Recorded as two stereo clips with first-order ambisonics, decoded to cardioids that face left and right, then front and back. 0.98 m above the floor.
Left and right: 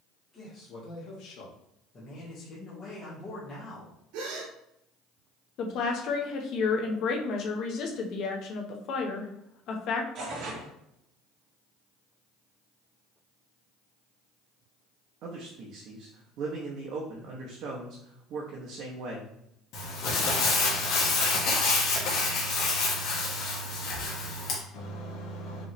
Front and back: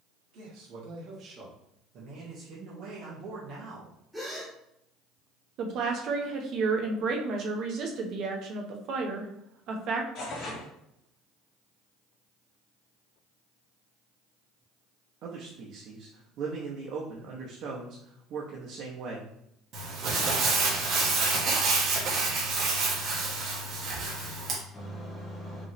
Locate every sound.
0.3 s a man speaking: 160° left, 1.8 m; by 1.6 s 100° left, 1.1 m
1.9 s a man speaking: 150° left, 1.2 m
4.1 s a gasp: 90° right, 1.3 m
5.6 s a woman speaking: 135° left, 0.9 m
10.2 s tearing paper: 45° right, 1.6 m
15.2 s a man speaking: 135° right, 0.8 m
19.7 s crumpling: 130° left, 1.3 m
24.7 s a microwave: 70° left, 1.0 m